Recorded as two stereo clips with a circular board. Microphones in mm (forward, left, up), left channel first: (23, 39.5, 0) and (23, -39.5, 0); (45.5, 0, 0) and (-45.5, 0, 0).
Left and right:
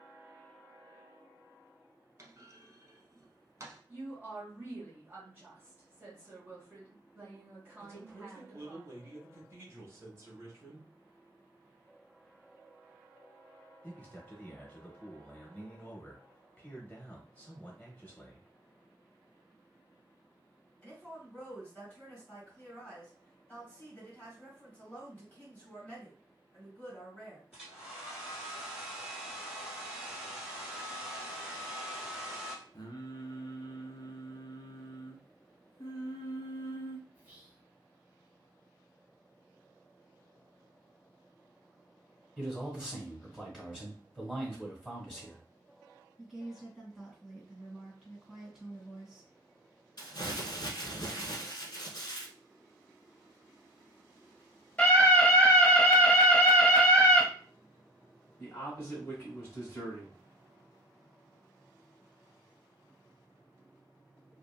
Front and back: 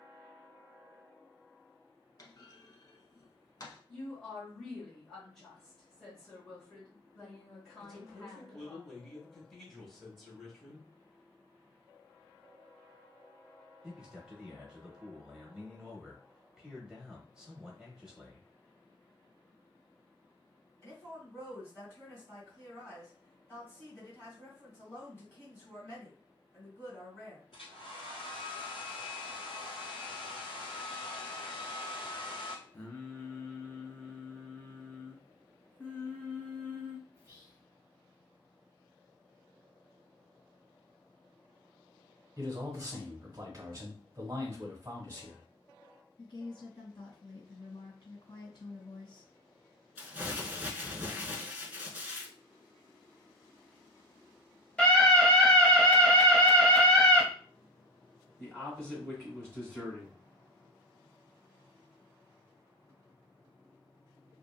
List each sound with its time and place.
2.2 s a clunk: 45° right, 0.7 m
3.9 s a woman speaking: 80° right, 1.6 m
7.8 s a man speaking: 90° right, 1.2 m
13.8 s a man speaking: 115° left, 0.9 m
20.8 s a woman speaking: 35° left, 1.8 m
27.5 s a hair dryer: 10° right, 1.4 m
32.7 s singing: 70° left, 0.6 m
37.1 s whispering: 140° right, 1.2 m
42.4 s a man speaking: 170° right, 1.3 m
46.2 s a woman speaking: 5° right, 2 m
50.0 s crumpling: 110° left, 0.6 m
54.8 s a scream: 55° left, 0.9 m
58.4 s a man speaking: 70° left, 1.4 m